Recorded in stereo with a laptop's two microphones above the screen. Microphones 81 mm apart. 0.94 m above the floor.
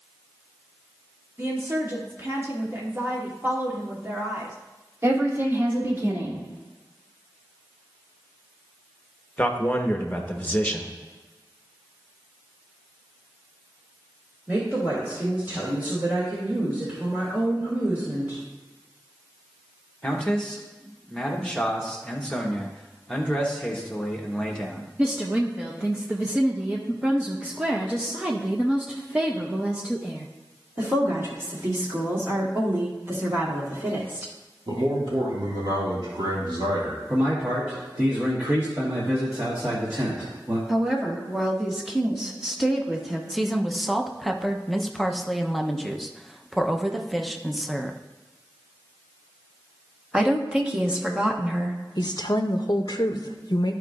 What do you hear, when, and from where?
1.4 s a woman speaking: 30° right (ahead or behind), 2.5 m
5.0 s a woman speaking: 35° right (ahead or behind), 2.5 m
9.4 s a man speaking: 20° left (ahead or behind), 1.1 m
14.5 s a woman speaking: 25° right (ahead or behind), 2.5 m
20.0 s a man speaking: 10° left (ahead or behind), 1.0 m
25.0 s a woman speaking: 15° right (ahead or behind), 0.6 m
30.8 s a woman speaking: 30° right (ahead or behind), 1.5 m
34.7 s a man speaking: 65° right (ahead or behind), 2 m
37.1 s a man speaking: 25° right (ahead or behind), 1.2 m
40.7 s a woman speaking: 5° right (ahead or behind), 1.5 m
43.3 s a woman speaking: centre (ahead or behind), 0.7 m
50.1 s a woman speaking: 15° right (ahead or behind), 1.2 m
52.0 s a woman speaking: 55° left (ahead or behind), 0.6 m